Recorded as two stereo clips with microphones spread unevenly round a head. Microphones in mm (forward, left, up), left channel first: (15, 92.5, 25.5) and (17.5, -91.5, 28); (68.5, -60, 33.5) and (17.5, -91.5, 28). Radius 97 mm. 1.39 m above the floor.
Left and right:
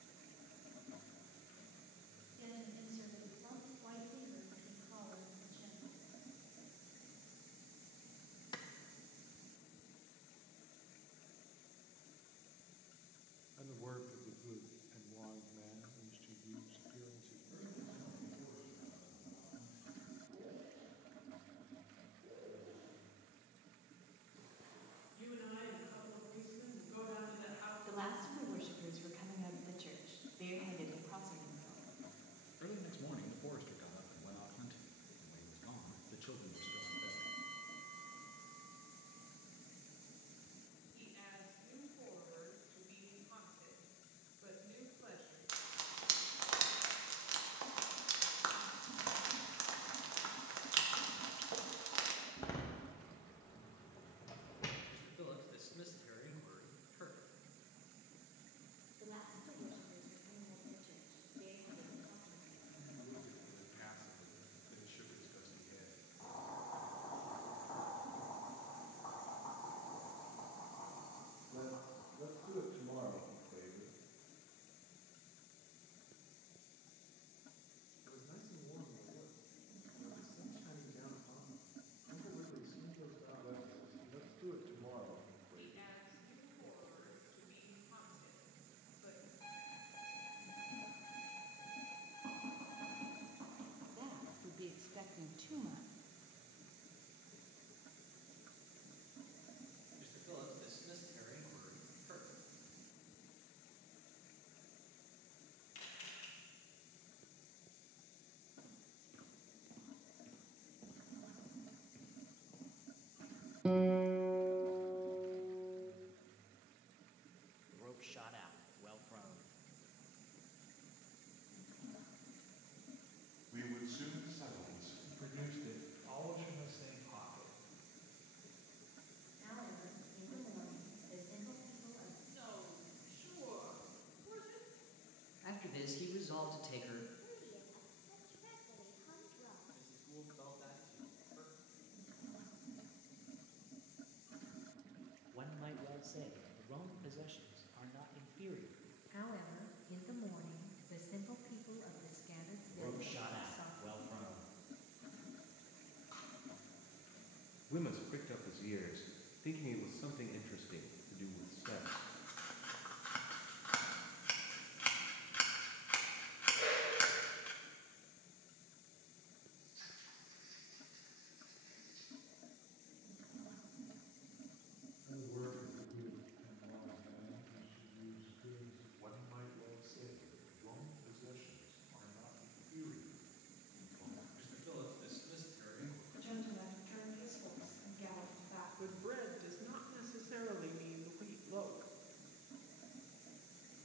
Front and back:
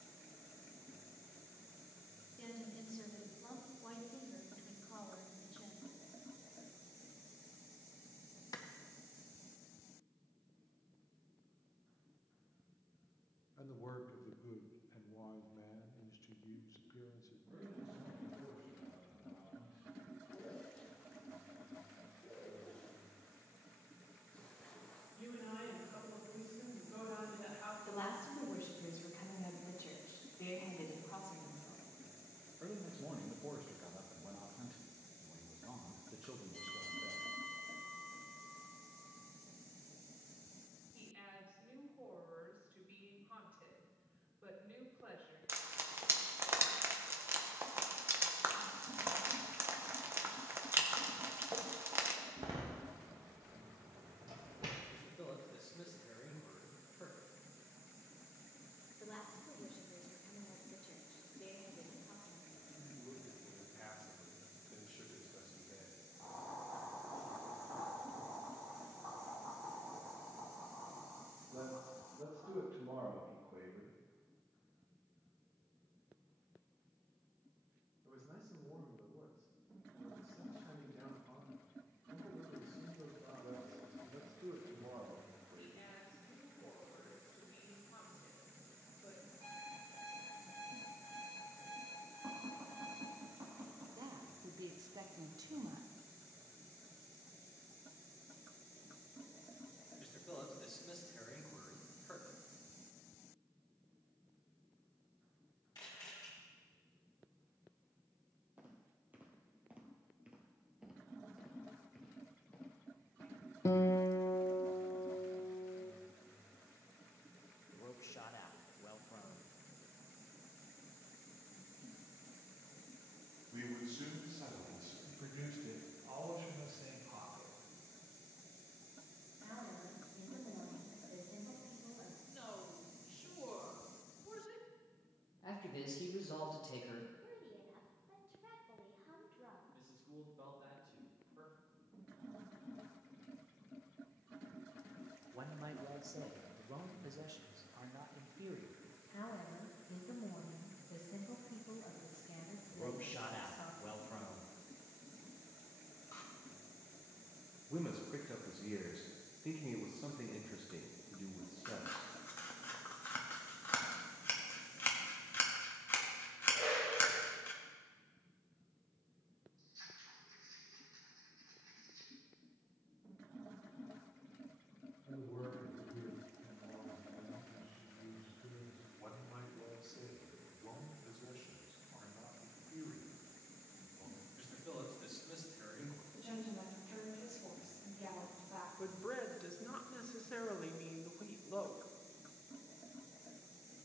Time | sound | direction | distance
2.4 | a woman speaking | 50° right | 3.5 m
8.5 | a clap | 25° left | 0.6 m
13.6 | a man speaking | 5° left | 1.0 m
17.5 | a man speaking | 145° left | 3 m
20.3 | a zipper | 40° right | 3.5 m
25.1 | a woman speaking | 120° left | 5 m
27.9 | a woman speaking | 15° right | 2 m
32.6 | a man speaking | 125° left | 0.9 m
36.5 | a bell | 40° right | 2 m
40.9 | a woman speaking | 85° right | 4.5 m
45.5 | frying | 100° right | 1.1 m
52.4 | a door slam | 165° left | 1.0 m
54.9 | a man speaking | 115° left | 1.2 m
59.0 | a woman speaking | 45° right | 3.5 m
62.5 | a man speaking | 120° left | 1.5 m
66.2 | boiling | 155° left | 3 m
71.5 | a man speaking | 130° right | 2.0 m
78.0 | a man speaking | 140° left | 1.5 m
83.4 | a man speaking | 155° right | 1.2 m
85.5 | a woman speaking | 85° left | 2.5 m
89.4 | an alarm clock | 160° left | 2.5 m
92.2 | tapping | 145° right | 2.5 m
94.0 | a woman speaking | 155° right | 0.8 m
100.0 | a man speaking | 50° right | 2.5 m
105.8 | a camera shutter | 95° left | 1.7 m
108.6 | footsteps | 95° right | 2 m
113.7 | a guitar | 5° right | 0.5 m
117.7 | a man speaking | straight ahead | 0.9 m
123.5 | a man speaking | 160° right | 3 m
125.0 | a man speaking | 160° right | 1.6 m
129.4 | a woman speaking | 175° left | 4.5 m
132.3 | a woman speaking | 55° right | 3 m
135.4 | a man speaking | 65° left | 1.3 m
137.2 | a woman speaking | 145° left | 1.3 m
139.7 | a man speaking | 170° left | 2.5 m
145.3 | a man speaking | 145° right | 0.9 m
149.1 | a woman speaking | 50° left | 1.2 m
152.7 | a man speaking | 25° right | 2.5 m
156.1 | scissors | 20° left | 1.6 m
157.7 | a man speaking | 125° left | 0.7 m
161.7 | scissors | 15° left | 0.9 m
166.5 | a whoosh | 130° left | 3 m
169.6 | scissors | 150° right | 3.5 m
175.0 | a man speaking | 95° left | 3 m
178.9 | a man speaking | 65° right | 3.5 m
184.4 | a man speaking | 65° right | 3 m
186.1 | a woman speaking | 130° left | 3 m
188.8 | a woman speaking | 45° right | 1.3 m